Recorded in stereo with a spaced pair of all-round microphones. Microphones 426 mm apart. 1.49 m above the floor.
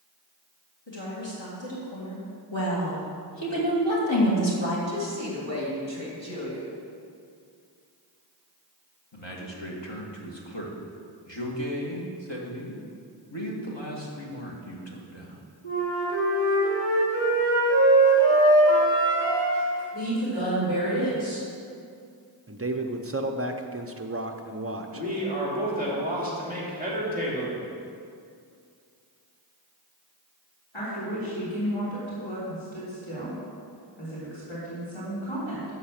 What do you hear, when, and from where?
0.9 s a woman speaking: 70° left (ahead or behind), 2 m
2.5 s a woman speaking: 85° left, 2.5 m
4.9 s a woman speaking: 35° right (ahead or behind), 2.5 m
9.1 s a man speaking: 80° left, 1.8 m
15.6 s a flute: 80° left, 3 m
19.9 s a woman speaking: 85° left, 4 m
22.5 s a man speaking: 30° right (ahead or behind), 0.8 m
24.9 s a man speaking: 20° right (ahead or behind), 2.5 m
30.7 s a woman speaking: 85° left, 3.5 m